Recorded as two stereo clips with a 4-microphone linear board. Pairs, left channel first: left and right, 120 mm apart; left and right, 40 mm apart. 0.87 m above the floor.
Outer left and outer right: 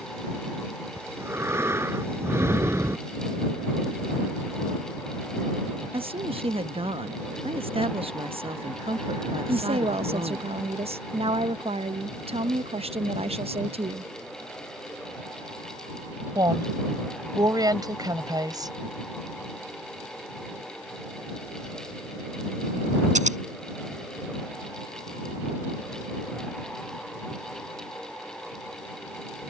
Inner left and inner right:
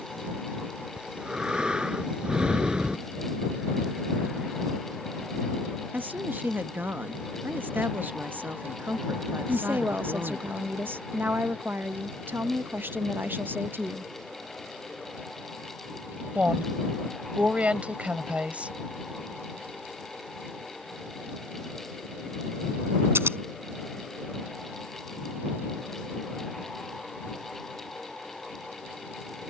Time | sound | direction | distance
1.0 | breathing | 20° right (ahead or behind) | ?
5.9 | a woman speaking | 50° right (ahead or behind) | ?
9.5 | a woman speaking | 55° right (ahead or behind) | ?
16.4 | a woman speaking | 35° right (ahead or behind) | ?
23.1 | scissors | 90° right | ?